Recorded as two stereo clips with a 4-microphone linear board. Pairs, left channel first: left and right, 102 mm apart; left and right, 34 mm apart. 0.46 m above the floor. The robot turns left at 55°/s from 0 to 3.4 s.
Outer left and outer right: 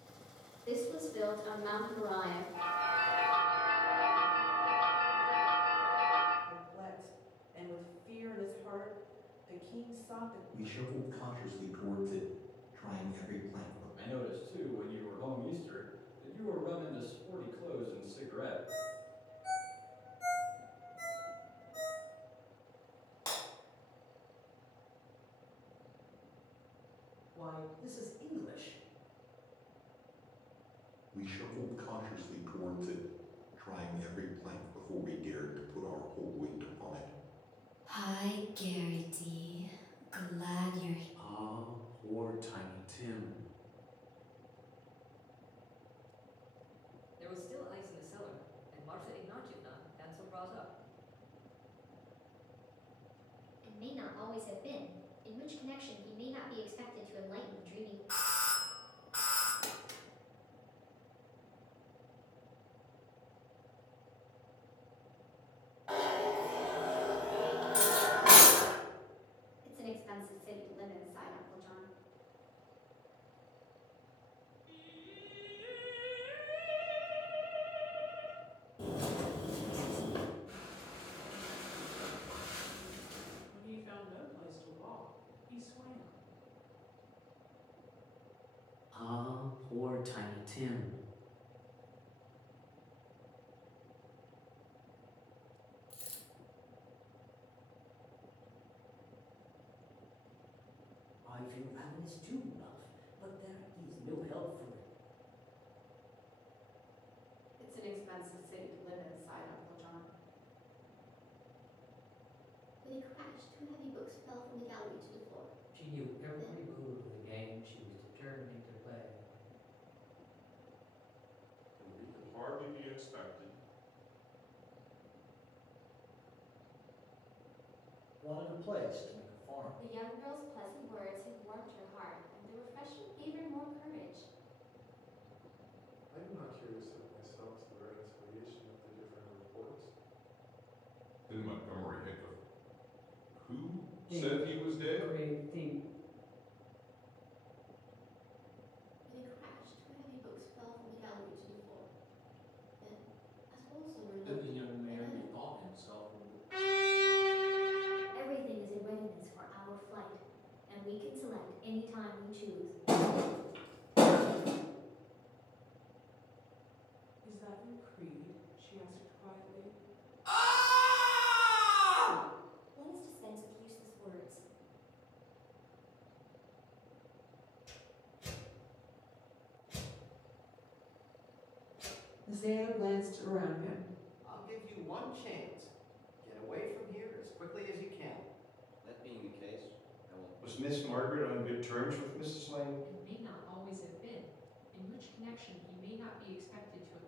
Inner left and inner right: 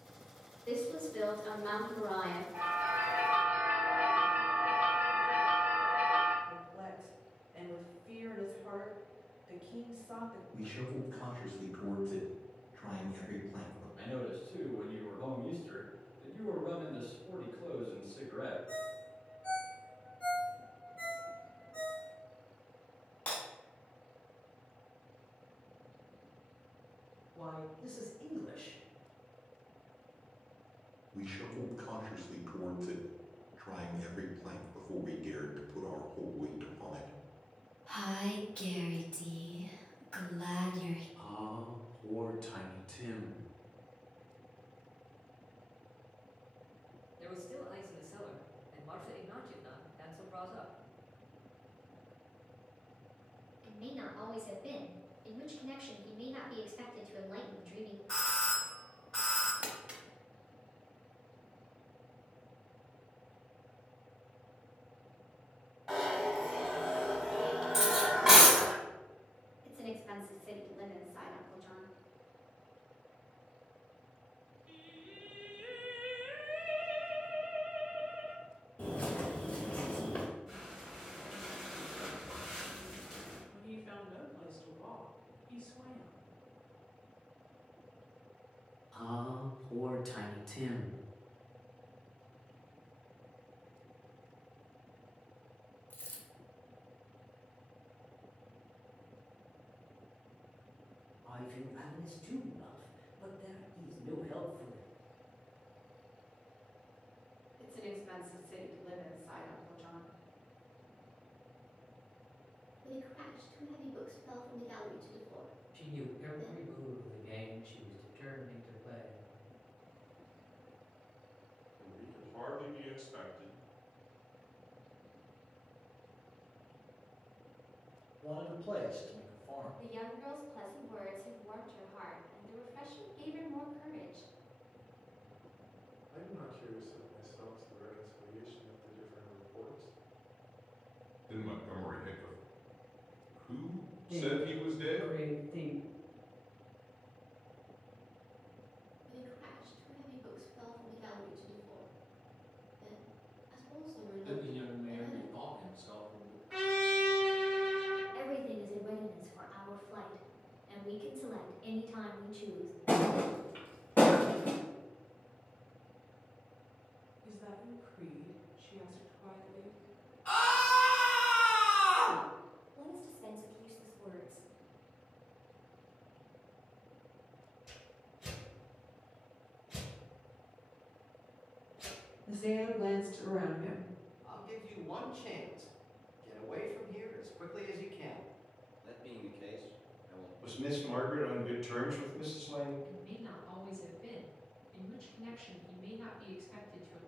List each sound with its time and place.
0.7 s a woman speaking: 150° left, 1.0 m; by 2.4 s 50° left, 1.0 m
2.5 s a bell: 75° right, 0.6 m; by 6.3 s 125° right, 0.6 m
6.5 s a woman speaking: 25° right (ahead or behind), 1.1 m
10.5 s a man speaking: 25° left (ahead or behind), 1.1 m
14.0 s a man speaking: 35° left (ahead or behind), 1.6 m
18.7 s a ringtone: 35° left (ahead or behind), 1.8 m
23.3 s breaking glass: 40° left (ahead or behind), 0.9 m
27.4 s a man speaking: 25° left (ahead or behind), 0.8 m
31.1 s a man speaking: 15° right (ahead or behind), 0.7 m
37.9 s a woman speaking: 30° left (ahead or behind), 1.9 m
41.2 s a man speaking: 20° left (ahead or behind), 0.8 m
47.2 s a man speaking: centre (ahead or behind), 1.2 m
53.6 s a woman speaking: 15° right (ahead or behind), 1.0 m
58.1 s a doorbell: 15° left (ahead or behind), 1.9 m
59.6 s crumpling: 35° right (ahead or behind), 0.5 m
65.9 s a zipper: 10° right (ahead or behind), 0.9 m
67.7 s cutlery clinking: 10° right (ahead or behind), 1.1 m
69.6 s a woman speaking: 5° left (ahead or behind), 1.8 m
74.7 s singing: 35° right (ahead or behind), 0.5 m
78.8 s a bird: 50° left (ahead or behind), 1.1 m
80.5 s breathing: 5° left (ahead or behind), 1.3 m
83.5 s a woman speaking: 35° left (ahead or behind), 1.7 m
88.9 s a man speaking: 5° left (ahead or behind), 0.8 m
95.9 s a dropped coin: 70° left (ahead or behind), 0.5 m
101.2 s a man speaking: 35° left (ahead or behind), 1.9 m
107.6 s a woman speaking: 35° left (ahead or behind), 1.9 m
112.8 s a woman speaking: 30° left (ahead or behind), 1.7 m
115.7 s a man speaking: 25° left (ahead or behind), 1.3 m
121.8 s a man speaking: 15° left (ahead or behind), 1.6 m
128.2 s a man speaking: 20° left (ahead or behind), 1.0 m
129.8 s a woman speaking: 25° left (ahead or behind), 1.1 m
136.1 s a man speaking: centre (ahead or behind), 2.0 m
141.3 s a man speaking: 20° right (ahead or behind), 0.9 m
144.1 s a woman speaking: 45° left (ahead or behind), 1.8 m
149.1 s a woman speaking: 20° right (ahead or behind), 1.0 m
154.2 s a man speaking: 45° left (ahead or behind), 1.8 m
156.5 s a trumpet: 5° right (ahead or behind), 1.3 m
158.1 s a woman speaking: 20° left (ahead or behind), 1.3 m
162.9 s a thud: 65° left (ahead or behind), 1.4 m
167.2 s a woman speaking: 25° right (ahead or behind), 1.6 m
170.2 s a scream: 45° left (ahead or behind), 1.9 m
172.8 s a woman speaking: 45° left (ahead or behind), 1.8 m
177.7 s a whoosh: 5° right (ahead or behind), 1.7 m
182.3 s a woman speaking: 35° left (ahead or behind), 1.8 m
184.2 s a man speaking: 20° left (ahead or behind), 0.8 m
188.8 s a man speaking: 15° left (ahead or behind), 1.3 m
190.4 s a man speaking: 5° right (ahead or behind), 1.6 m
192.8 s a woman speaking: 20° left (ahead or behind), 1.1 m